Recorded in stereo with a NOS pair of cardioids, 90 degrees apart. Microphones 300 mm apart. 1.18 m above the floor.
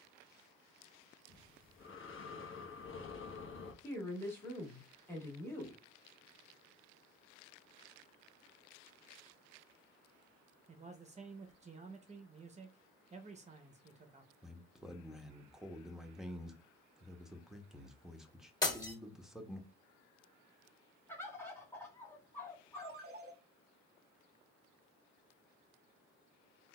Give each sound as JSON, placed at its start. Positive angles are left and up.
{"t": 1.3, "sound": "breathing", "azimuth_deg": 45, "distance_m": 0.9}
{"t": 3.8, "sound": "a woman speaking", "azimuth_deg": 10, "distance_m": 1.5}
{"t": 10.7, "sound": "a man speaking", "azimuth_deg": -25, "distance_m": 0.7}
{"t": 14.4, "sound": "a man speaking", "azimuth_deg": 0, "distance_m": 0.7}
{"t": 18.6, "sound": "breaking glass", "azimuth_deg": 15, "distance_m": 1.8}
{"t": 21.1, "sound": "a bird", "azimuth_deg": 10, "distance_m": 1.0}
{"t": 22.8, "sound": "a ringtone", "azimuth_deg": -35, "distance_m": 0.8}